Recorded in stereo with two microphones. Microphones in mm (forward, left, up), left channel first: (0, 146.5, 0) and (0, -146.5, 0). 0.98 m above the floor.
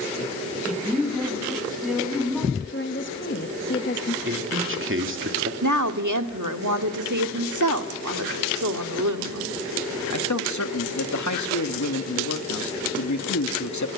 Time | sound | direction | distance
0.7 | a woman speaking | 5° left (ahead or behind) | 6.5 m
2.7 | a woman speaking | 40° left (ahead or behind) | 1.6 m
4.2 | a man speaking | 45° right (ahead or behind) | 2.5 m
5.6 | a woman speaking | 85° right | 2 m
10.1 | a man speaking | 75° left (ahead or behind) | 1.7 m